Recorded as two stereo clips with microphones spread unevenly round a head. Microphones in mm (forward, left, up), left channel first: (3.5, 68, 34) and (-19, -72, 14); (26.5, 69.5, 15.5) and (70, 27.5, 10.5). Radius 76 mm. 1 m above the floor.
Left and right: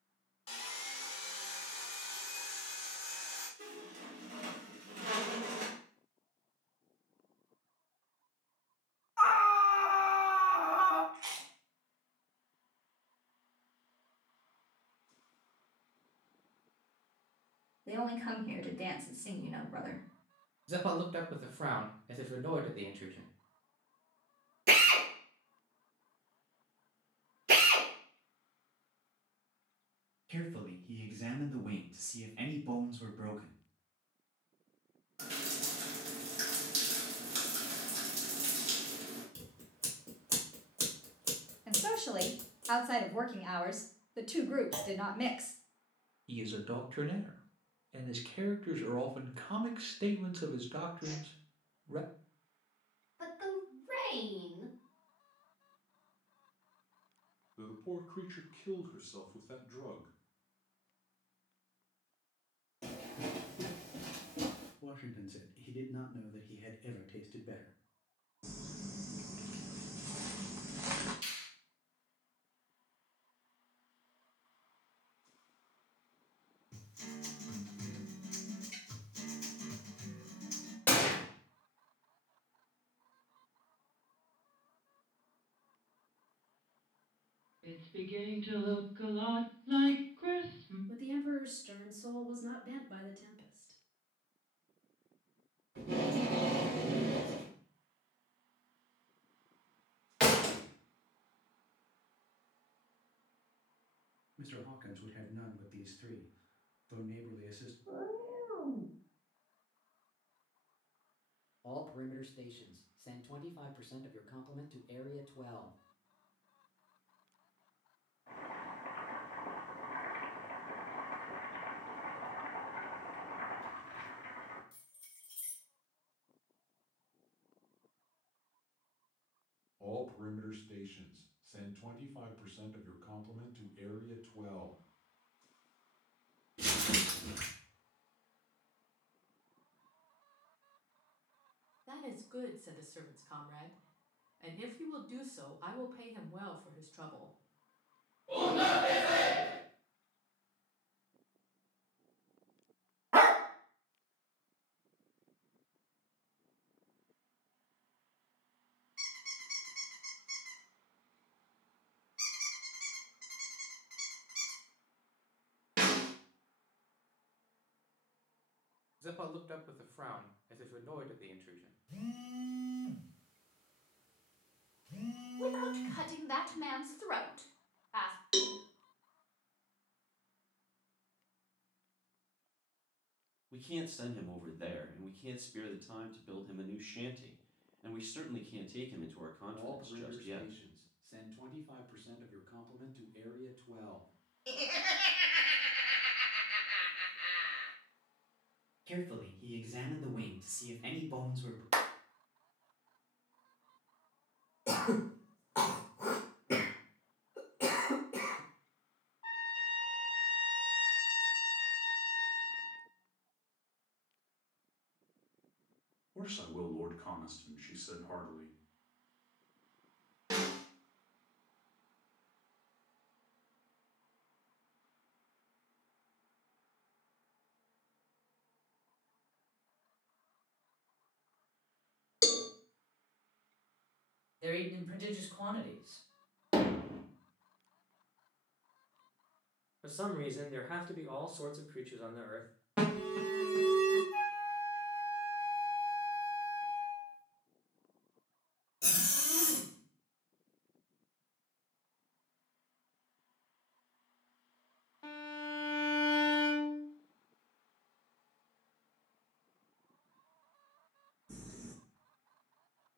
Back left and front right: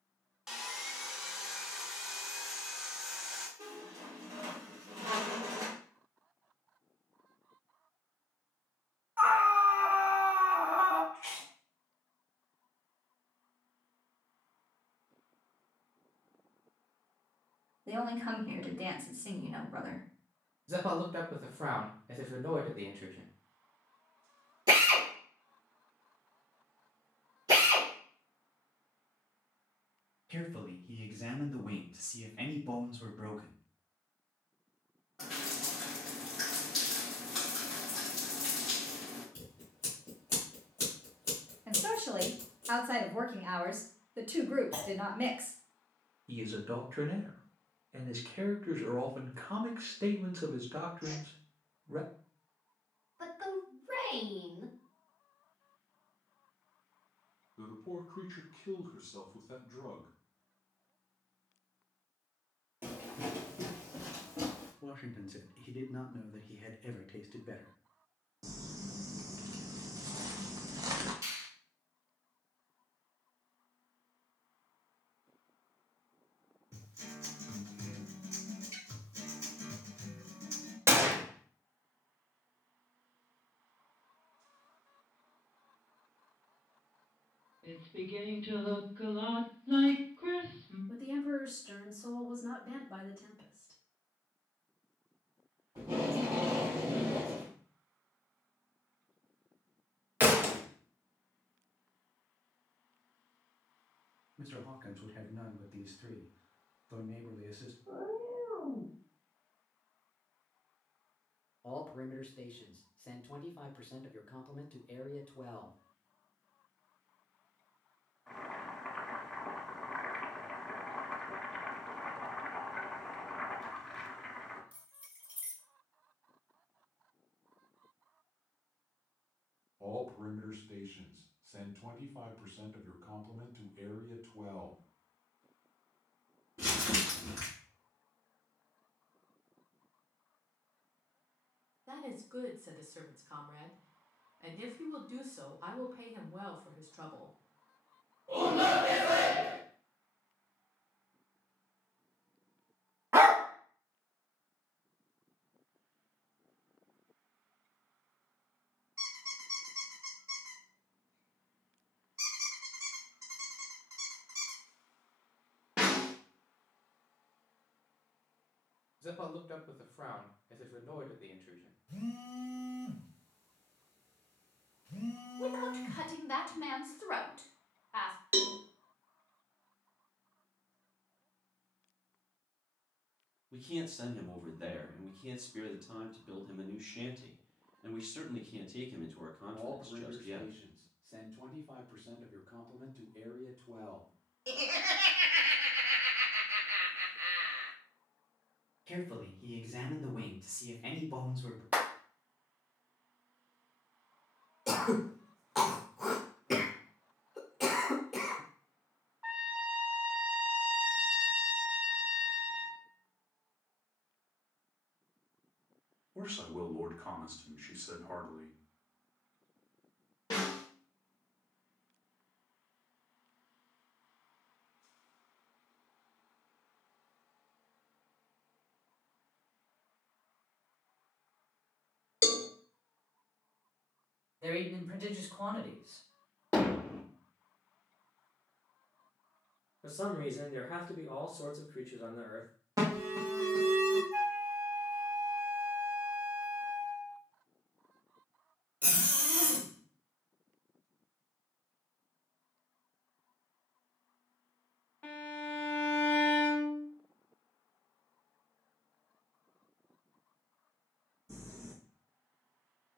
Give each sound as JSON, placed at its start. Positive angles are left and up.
{"t": 0.5, "sound": "sawing", "azimuth_deg": 35, "distance_m": 0.9}
{"t": 3.6, "sound": "a squeak", "azimuth_deg": -60, "distance_m": 0.8}
{"t": 9.2, "sound": "a scream", "azimuth_deg": -10, "distance_m": 0.6}
{"t": 11.1, "sound": "chewing", "azimuth_deg": -160, "distance_m": 0.5}
{"t": 17.9, "sound": "a woman speaking", "azimuth_deg": -10, "distance_m": 1.3}
{"t": 20.7, "sound": "a man speaking", "azimuth_deg": -80, "distance_m": 0.5}
{"t": 24.7, "sound": "a drill", "azimuth_deg": -70, "distance_m": 1.2}
{"t": 30.3, "sound": "a man speaking", "azimuth_deg": -140, "distance_m": 1.2}
{"t": 35.2, "sound": "dripping", "azimuth_deg": -135, "distance_m": 1.0}
{"t": 39.4, "sound": "scissors", "azimuth_deg": -165, "distance_m": 1.0}
{"t": 41.7, "sound": "a woman speaking", "azimuth_deg": -30, "distance_m": 0.6}
{"t": 44.7, "sound": "a clunk", "azimuth_deg": -105, "distance_m": 0.7}
{"t": 46.3, "sound": "a man speaking", "azimuth_deg": -70, "distance_m": 0.6}
{"t": 51.0, "sound": "a whoosh", "azimuth_deg": -45, "distance_m": 1.6}
{"t": 53.2, "sound": "a woman speaking", "azimuth_deg": -25, "distance_m": 1.8}
{"t": 57.6, "sound": "a man speaking", "azimuth_deg": 155, "distance_m": 0.6}
{"t": 62.8, "sound": "footsteps", "azimuth_deg": 0, "distance_m": 1.3}
{"t": 64.8, "sound": "a man speaking", "azimuth_deg": 60, "distance_m": 0.5}
{"t": 68.4, "sound": "crumpling", "azimuth_deg": -30, "distance_m": 0.5}
{"t": 71.2, "sound": "a finger snap", "azimuth_deg": -50, "distance_m": 1.5}
{"t": 76.7, "sound": "a guitar", "azimuth_deg": -15, "distance_m": 1.9}
{"t": 80.9, "sound": "a gunshot", "azimuth_deg": 5, "distance_m": 0.6}
{"t": 87.6, "sound": "singing", "azimuth_deg": -90, "distance_m": 1.4}
{"t": 90.9, "sound": "a woman speaking", "azimuth_deg": -110, "distance_m": 1.5}
{"t": 95.8, "sound": "tape being pulled", "azimuth_deg": -90, "distance_m": 1.7}
{"t": 100.2, "sound": "a thud", "azimuth_deg": 5, "distance_m": 1.1}
{"t": 104.4, "sound": "a man speaking", "azimuth_deg": -95, "distance_m": 1.8}
{"t": 107.8, "sound": "a cat meowing", "azimuth_deg": -80, "distance_m": 1.6}
{"t": 111.6, "sound": "a man speaking", "azimuth_deg": 85, "distance_m": 0.8}
{"t": 118.3, "sound": "boiling", "azimuth_deg": 55, "distance_m": 1.3}
{"t": 124.7, "sound": "keys jangling", "azimuth_deg": 20, "distance_m": 1.2}
{"t": 129.8, "sound": "a man speaking", "azimuth_deg": -20, "distance_m": 2.0}
{"t": 136.6, "sound": "crumpling", "azimuth_deg": -100, "distance_m": 1.3}
{"t": 141.9, "sound": "a woman speaking", "azimuth_deg": -40, "distance_m": 0.8}
{"t": 148.3, "sound": "a shout", "azimuth_deg": -25, "distance_m": 1.7}
{"t": 153.1, "sound": "a dog barking", "azimuth_deg": -25, "distance_m": 0.5}
{"t": 159.0, "sound": "a squeak", "azimuth_deg": -15, "distance_m": 1.7}
{"t": 165.8, "sound": "a snare drum", "azimuth_deg": -130, "distance_m": 0.7}
{"t": 169.0, "sound": "a man speaking", "azimuth_deg": -165, "distance_m": 0.6}
{"t": 171.9, "sound": "a phone buzzing", "azimuth_deg": 160, "distance_m": 0.7}
{"t": 175.4, "sound": "a woman speaking", "azimuth_deg": 150, "distance_m": 0.7}
{"t": 178.3, "sound": "a cowbell", "azimuth_deg": -25, "distance_m": 0.5}
{"t": 183.5, "sound": "a man speaking", "azimuth_deg": -75, "distance_m": 0.7}
{"t": 189.5, "sound": "a man speaking", "azimuth_deg": -100, "distance_m": 1.4}
{"t": 194.5, "sound": "laughter", "azimuth_deg": -5, "distance_m": 1.1}
{"t": 198.9, "sound": "a man speaking", "azimuth_deg": -125, "distance_m": 1.0}
{"t": 201.7, "sound": "a clap", "azimuth_deg": -105, "distance_m": 0.8}
{"t": 204.7, "sound": "throat clearing", "azimuth_deg": 60, "distance_m": 0.7}
{"t": 209.2, "sound": "a trumpet", "azimuth_deg": 25, "distance_m": 0.5}
{"t": 216.2, "sound": "a man speaking", "azimuth_deg": -5, "distance_m": 1.2}
{"t": 220.3, "sound": "a snare drum", "azimuth_deg": -165, "distance_m": 0.7}
{"t": 232.2, "sound": "a cowbell", "azimuth_deg": 140, "distance_m": 0.6}
{"t": 234.4, "sound": "a man speaking", "azimuth_deg": -100, "distance_m": 1.8}
{"t": 236.5, "sound": "hammering", "azimuth_deg": -155, "distance_m": 0.6}
{"t": 239.8, "sound": "a man speaking", "azimuth_deg": 180, "distance_m": 0.7}
{"t": 242.8, "sound": "an alarm", "azimuth_deg": -20, "distance_m": 0.8}
{"t": 244.1, "sound": "a flute", "azimuth_deg": 0, "distance_m": 0.8}
{"t": 248.8, "sound": "a zipper", "azimuth_deg": 15, "distance_m": 1.4}
{"t": 255.0, "sound": "a violin", "azimuth_deg": 115, "distance_m": 0.5}
{"t": 261.3, "sound": "crumpling", "azimuth_deg": -55, "distance_m": 1.6}